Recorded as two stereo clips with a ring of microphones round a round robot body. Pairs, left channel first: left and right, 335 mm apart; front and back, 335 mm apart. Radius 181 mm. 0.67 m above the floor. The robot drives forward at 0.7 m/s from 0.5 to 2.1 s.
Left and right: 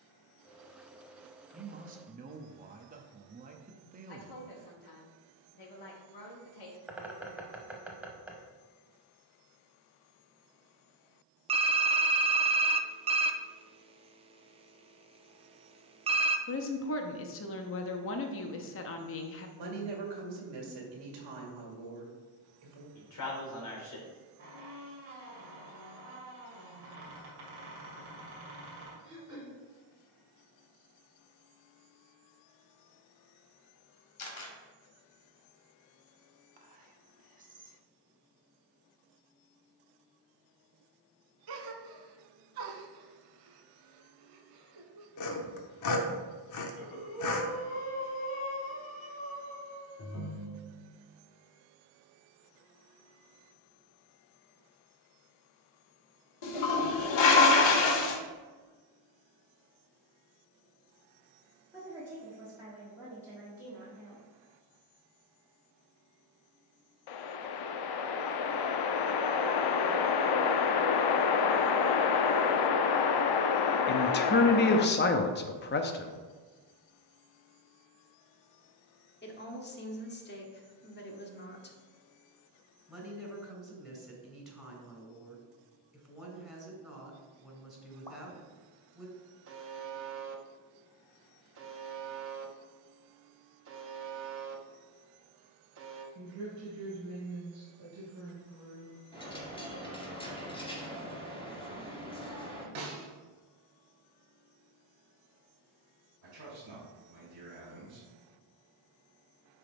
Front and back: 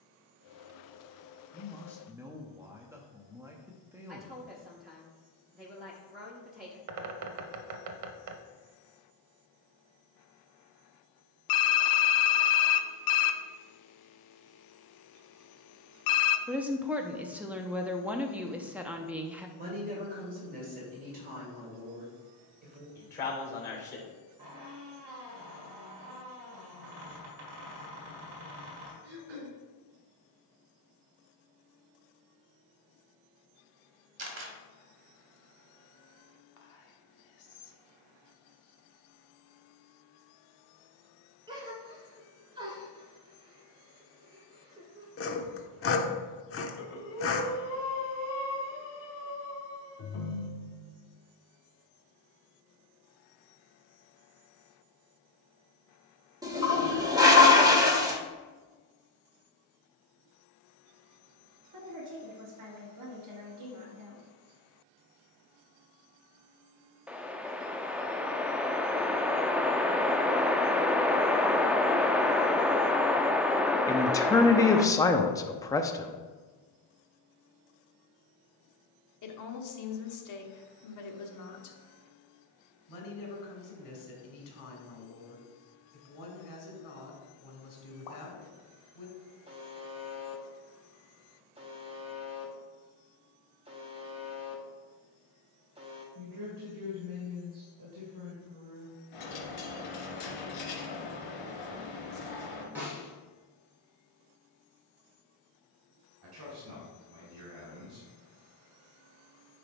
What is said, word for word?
You must know why the home life had I failed told her you. sometimes. They were like growing potatoes. What is important is to learn whether one of you is set on being happy. Money never comes amiss at any time, my lord. If we He travels on our ship. You can I miss What they've achieved was friendly and Flemington, I do not know. An eternity of silence oppressed him. It almost seems a mistake, but it was not. Money never comes amiss at any time, my lord. If one has it not, one must do without it. With We drift to your dominions, a differing Peru. I trust not, my dear Adams.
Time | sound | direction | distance
1.5 | a man speaking | 35° right | 0.7 m
4.1 | a woman speaking | 90° left | 1.1 m
6.9 | a bird | 175° right | 0.6 m
11.5 | typing on a keyboard | 15° right | 0.6 m
16.5 | a woman speaking | 95° left | 0.6 m
19.6 | a woman speaking | 110° right | 2 m
22.9 | a man speaking | 55° left | 3 m
24.4 | a squeak | 145° right | 2 m
29.0 | throat clearing | 170° right | 2.5 m
34.2 | a camera shutter | 130° left | 1.5 m
36.6 | whispering | 25° right | 1.6 m
41.5 | a gasp | 105° right | 1.1 m
45.2 | sawing | 55° left | 1.0 m
46.8 | breathing | 50° left | 1.9 m
50.0 | a ringtone | 45° left | 1.1 m
56.4 | a toilet flushing | 100° left | 1.0 m
61.7 | a woman speaking | 170° right | 1.5 m
67.1 | a whoosh | 95° left | 0.5 m
73.9 | a man speaking | 70° left | 0.6 m
79.2 | a woman speaking | 30° left | 1.4 m
82.9 | a woman speaking | straight ahead | 2.5 m
88.1 | a pop | 10° left | 1.2 m
89.5 | a buzzer | 115° right | 0.8 m
96.2 | a woman speaking | 135° right | 2 m
99.1 | a dropped coin | 15° left | 2.5 m
102.8 | a snare drum | 95° right | 2 m
106.2 | a man speaking | 150° right | 3 m